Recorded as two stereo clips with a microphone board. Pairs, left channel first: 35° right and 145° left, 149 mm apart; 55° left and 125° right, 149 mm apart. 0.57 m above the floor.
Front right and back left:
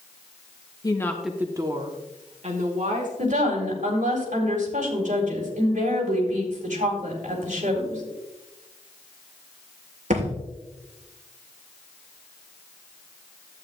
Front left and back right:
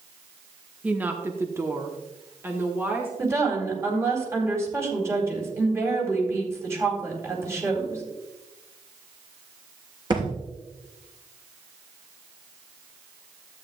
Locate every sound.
0.8 s a woman speaking: 55° right, 0.9 m; by 3.1 s 160° left, 2 m
3.2 s a woman speaking: 165° left, 3.5 m
10.1 s a thud: straight behind, 3.5 m